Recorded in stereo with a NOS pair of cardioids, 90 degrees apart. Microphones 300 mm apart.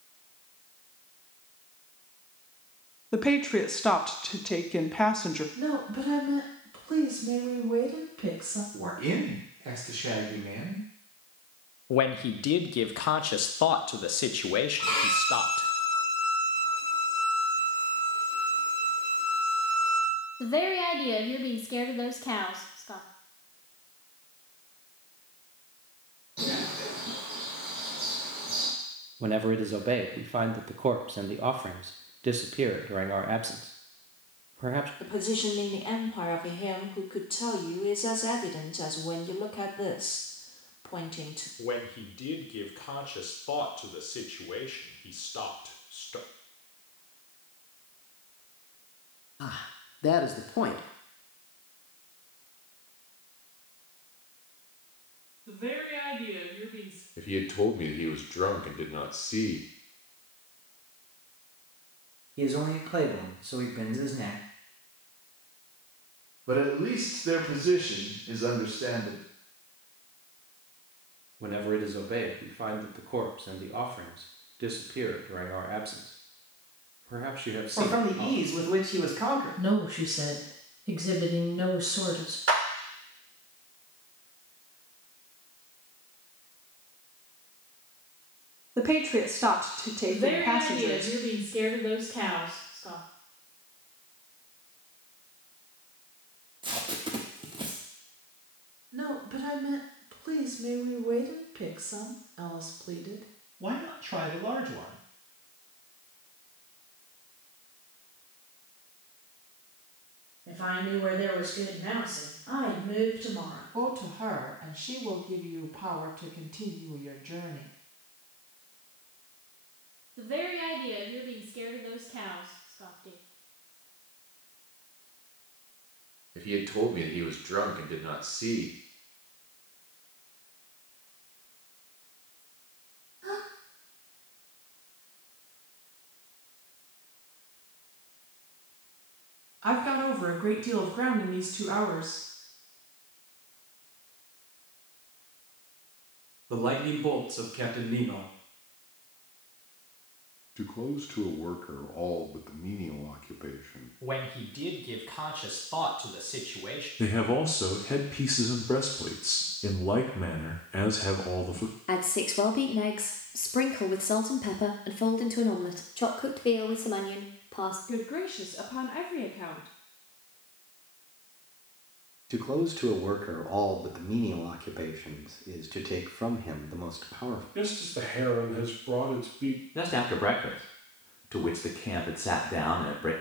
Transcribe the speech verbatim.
The Patriot stopped to take in passengers. No, but I meant, please, may we wait and pick some? We're in, asked the Shaggy Man. When he did give conscious thought to the situation, he stopped. The very idea of you being scared of those cows, Scott. Whenever it is obeyed, we find that the corpse and the offerings disappear during our absence. Perhaps the position in the empire of him who could tell you is as evident as when you look at this, pointing to... When he did give conscious thought to the situation, he stopped. St- ah, that is the point. The very idea of your being... If he had told me that he was drunk and did not see... He is only a claymore, so he bends his neck. But at least their position is understandable. Whenever it is obeyed, we find that the corpse and the offerings disappear during our absence. Perhaps you have seen... Or from the ease with which he was conquered. No, she said, exhibiting no sort of... The Patriot stopped to take in passengers. Very idea you're being scared of those cows, Scott. No, but I meant, please, may we wait and pick some? Alice pleaded. Why not try the large one? If I knew where there was good mousing, I'd move tomorrow. Go to her, and she will give you power to continue your journey. The very idea of you being scared of those cows, scoffed Dick. If he had told me that he was drunk and did not see... I've got over a great deal of ground in these two hours. The lightning bolts of Captain Nemo. To close to a worker all but the menial occupation. When he did give conscious thought to the situation. They have also headpieces and breastplates, in like manner as have all the food. Add six well-beaten eggs, sprinkle with salt and pepper, and fold into an omelette. Chop cooked veal with some onion, pass. Good gracious, upon every account. To close to a worker all but the menial occupations is to take from him the most powerful. Just as the heron has brought its beak. Just after breakfast, to which the camp had sat down at break.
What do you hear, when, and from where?
3.1 s a woman speaking: straight ahead, 0.5 m
5.5 s a woman speaking: 70° right, 1.8 m
8.7 s a man speaking: 60° right, 1.4 m
11.9 s a man speaking: 55° left, 0.5 m
14.8 s a violin: 15° left, 1.0 m
20.4 s a woman speaking: 10° left, 0.7 m
26.4 s a bird: 35° right, 2 m
29.2 s a man speaking: 25° right, 0.6 m
35.0 s a woman speaking: 15° left, 0.9 m
41.6 s a man speaking: 55° left, 0.8 m
49.4 s a man speaking: 50° left, 0.7 m
55.5 s a woman speaking: 35° right, 2.5 m
57.2 s a man speaking: 25° left, 0.8 m
62.4 s a man speaking: 35° right, 1.1 m
66.5 s a man speaking: 45° right, 1.3 m
71.4 s a man speaking: 35° right, 1.0 m
77.8 s a man speaking: 15° right, 1.7 m
79.6 s a woman speaking: 15° right, 1.8 m
82.5 s a clap: 50° right, 1.8 m
88.8 s a woman speaking: 10° right, 0.9 m
90.1 s a woman speaking: 15° right, 1.2 m
96.6 s tape being pulled: 15° right, 0.8 m
98.9 s a woman speaking: 45° right, 1.2 m
103.6 s a man speaking: 25° right, 2.5 m
110.5 s a woman speaking: 40° right, 1.5 m
113.7 s a woman speaking: 25° right, 2.5 m
120.2 s a woman speaking: 45° right, 0.8 m
126.3 s a man speaking: 55° right, 1.1 m
133.2 s a gasp: 35° right, 1.4 m
139.6 s a woman speaking: 55° right, 2 m
146.5 s a man speaking: 55° right, 1.4 m
150.6 s a man speaking: 10° left, 0.6 m
154.0 s a man speaking: 5° right, 1.5 m
157.0 s a man speaking: 10° left, 0.8 m
161.9 s a woman speaking: 30° left, 0.7 m
166.0 s a woman speaking: 15° left, 0.9 m
167.9 s a woman speaking: 30° left, 0.7 m
172.3 s a man speaking: 10° right, 0.9 m
177.6 s a man speaking: 35° right, 1.4 m
179.8 s a man speaking: 10° left, 0.8 m